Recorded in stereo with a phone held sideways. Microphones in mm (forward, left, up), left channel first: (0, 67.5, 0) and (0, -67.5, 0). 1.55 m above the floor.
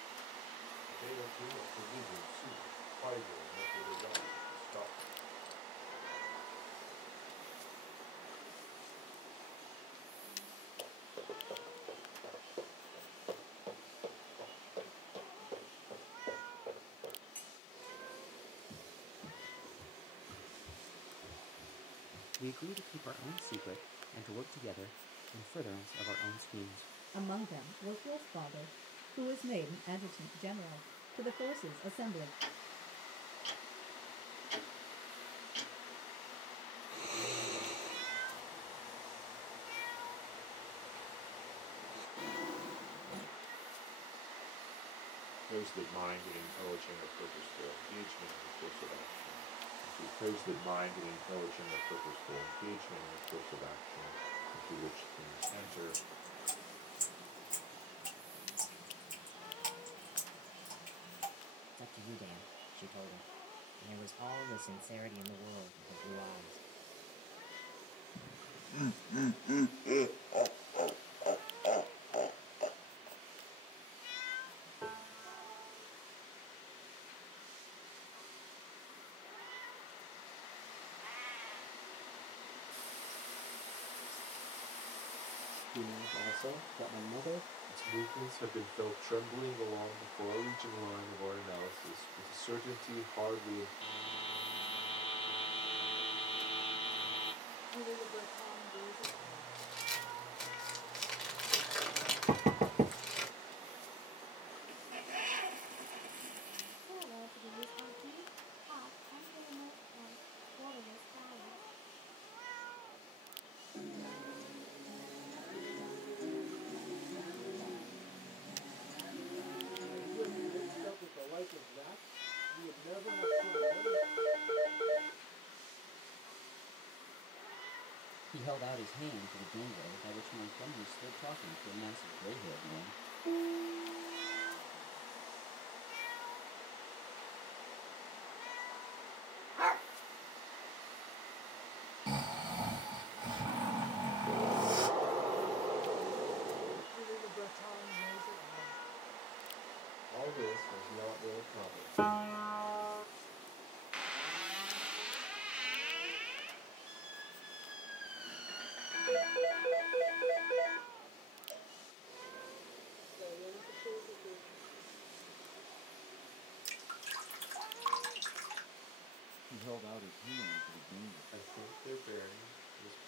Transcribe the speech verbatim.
They went through a provision suit, fighting with the ground to stop. We agree to keep our own secret and to work together in furtherance of our own schemes. Among them was Will's father, who was made an adjutant general to the forces assembled. Praise the mind and intelligence of purposeful engagement in the course of action. We praise the mind and intelligence of purposeful engagement in the course of action into which things enter. It's up to you, Dan, she told him, and there was all the sincerity in the world in her blue eyes. You know also that my mother... Its movements have been felt trembling along the far-reaching line of our analysis with a certainty hardly... He held out his hand to the gangway by which Montgomery stood talking to a massive gray-haired man. All this was not ill accomplished. He held out his hand to the gangway. I think their bearing was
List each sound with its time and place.
0.9 s a man speaking: 75° right (ahead or behind), 3 m
3.9 s keys jangling: 35° left (ahead or behind), 0.5 m
10.8 s running footsteps: 15° right (ahead or behind), 1.8 m; by 17.2 s 65° right (ahead or behind), 4 m
17.4 s cutlery clinking: 15° left (ahead or behind), 1.0 m
18.7 s a cupboard door: 50° right (ahead or behind), 2 m
22.4 s a man speaking: 15° left (ahead or behind), 0.5 m
27.1 s a woman speaking: 80° right, 0.7 m
32.4 s ticking: 60° right (ahead or behind), 2.5 m
36.9 s snoring: 55° right (ahead or behind), 2.5 m
42.2 s a drawer: 50° right (ahead or behind), 2.0 m
45.5 s a man speaking: 85° right, 2.5 m
50.2 s a man speaking: 50° right (ahead or behind), 1.2 m
55.4 s dripping: 85° right, 2 m
61.8 s a man speaking: 80° right, 0.8 m
68.2 s laughter: 70° left (ahead or behind), 0.7 m
74.8 s a piano: 10° right (ahead or behind), 2 m
81.0 s a cat meowing: 15° right (ahead or behind), 0.8 m
82.7 s frying: 60° right (ahead or behind), 2.5 m
85.7 s a man speaking: 80° right, 2 m
87.7 s a man speaking: 30° right (ahead or behind), 1.9 m
93.8 s a buzzer: 45° left (ahead or behind), 0.9 m
97.7 s a woman speaking: 20° left (ahead or behind), 0.9 m
99.0 s crumpling: centre (ahead or behind), 1.4 m
102.3 s knocking: 60° right (ahead or behind), 0.5 m
104.7 s a bird: 85° right, 0.5 m
106.9 s a woman speaking: 45° right (ahead or behind), 1.4 m
113.7 s a guitar: 45° right (ahead or behind), 1.9 m
119.9 s a man speaking: 80° right, 2 m
123.1 s a phone ringing: 50° right (ahead or behind), 2 m
128.3 s a man speaking: 40° left (ahead or behind), 0.8 m
133.2 s a piano: 70° right (ahead or behind), 2 m
139.6 s a dog barking: 20° right (ahead or behind), 1.1 m
142.1 s snoring: 30° right (ahead or behind), 1.0 m
144.3 s an explosion: 40° right (ahead or behind), 1.1 m
146.9 s a woman speaking: 25° left (ahead or behind), 0.8 m
150.1 s a man speaking: 50° right (ahead or behind), 2.5 m
152.0 s a piano: 10° left (ahead or behind), 0.6 m
153.9 s a squeak: 5° right (ahead or behind), 0.5 m
158.9 s a phone ringing: 70° right (ahead or behind), 1.3 m
161.5 s a cowbell: 70° right (ahead or behind), 0.7 m
163.2 s a woman speaking: 85° right, 3.5 m
166.7 s dripping: 55° right (ahead or behind), 1.6 m
169.5 s a man speaking: 30° right (ahead or behind), 0.6 m
171.3 s a man speaking: 85° right, 2.5 m